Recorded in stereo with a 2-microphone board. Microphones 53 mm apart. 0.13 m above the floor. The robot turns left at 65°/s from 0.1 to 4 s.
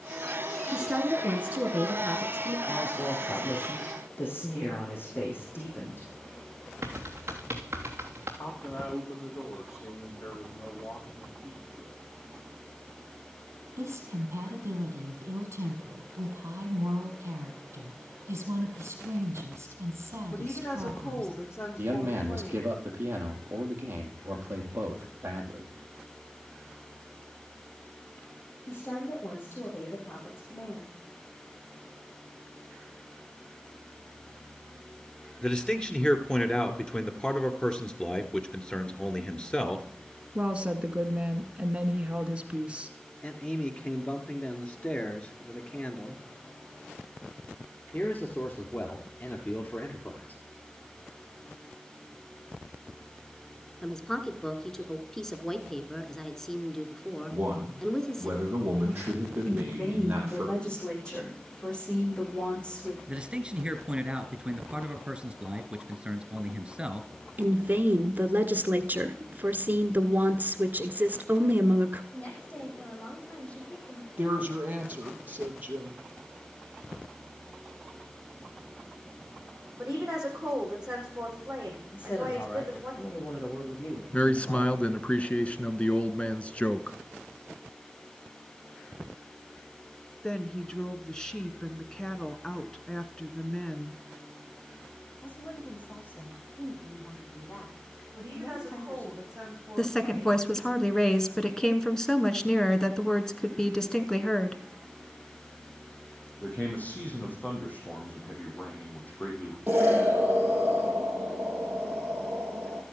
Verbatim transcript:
He started at once to obey the prophet's command. Oswald listened. The sneer on his face deepened. How can I open the door, seeing there is no lock and key to it? This compatibility of ill temper with high moral character is one of the strangest and saddest but even as a whole, the young man must give up the piano or the game, or play both badly. He started at once to obey the prophet's command. The distinction here pointed out between the part of a person's life which concerns only himself. Well, said the good man, and then he held his peace. And Amy came bumping down the stairs with a candle. Here is a source of wealth and a field for enterprise. From his pocketbook, he took a piece of white paper, as I had seen him do before. One, and with his whether the woman should have been made in that the legislature foreseen the wants with... The distinction here pointed out between the part of a person's life which concerns only himself. In vain, the legislature foreseen the wants which exist only among a... There's your answer, said Jim. But even as a coal, it sends forth flame. Said it all right. I only wanted a word with you. Mary smiled in appreciation of the old man's joke. Then he drove the sheep and the cattle out after the men. The second voice was hardly raised, but it came from so much nearer that the words could be distinctly heard. There came a season of thunderstorms and heavy rain, which greatly...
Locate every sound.
0.7 s a woman speaking: 30° right, 1.9 m; by 2.6 s 150° right, 1.9 m
2.7 s a woman speaking: 140° right, 5 m; by 6.1 s 135° left, 5 m
6.8 s typing on a keyboard: 50° right (ahead or behind), 3 m
8.4 s a man speaking: 60° left (ahead or behind), 6.5 m
13.8 s a woman speaking: 60° right (ahead or behind), 5 m
20.3 s a woman speaking: 55° left (ahead or behind), 6.5 m
21.8 s a man speaking: 45° right (ahead or behind), 4 m
28.7 s a woman speaking: 50° left (ahead or behind), 5 m
35.4 s a man speaking: 20° left (ahead or behind), 1.9 m
40.4 s a woman speaking: 20° right (ahead or behind), 1.1 m
43.2 s a man speaking: 30° left (ahead or behind), 2 m
47.9 s a man speaking: 40° left (ahead or behind), 2 m
53.8 s a woman speaking: 10° left (ahead or behind), 1.9 m
57.3 s a man speaking: 30° right (ahead or behind), 4.5 m
59.5 s a woman speaking: 20° left (ahead or behind), 9 m
63.1 s a man speaking: 20° right (ahead or behind), 1.6 m
67.4 s a woman speaking: 35° right (ahead or behind), 1.4 m
72.1 s a woman speaking: 25° left (ahead or behind), 7.5 m
74.2 s a woman speaking: 30° right (ahead or behind), 3 m
79.8 s a woman speaking: 15° right (ahead or behind), 7 m
81.9 s a man speaking: 40° left (ahead or behind), 6.5 m
84.1 s a man speaking: 25° left (ahead or behind), 1.2 m
90.2 s a woman speaking: 15° left (ahead or behind), 1.2 m
95.2 s a woman speaking: 35° left (ahead or behind), 5 m
98.1 s a woman speaking: 20° right (ahead or behind), 7 m
99.8 s a woman speaking: 10° left (ahead or behind), 1.3 m
106.4 s a man speaking: 30° left (ahead or behind), 4.5 m
109.7 s an explosion: 35° right (ahead or behind), 4 m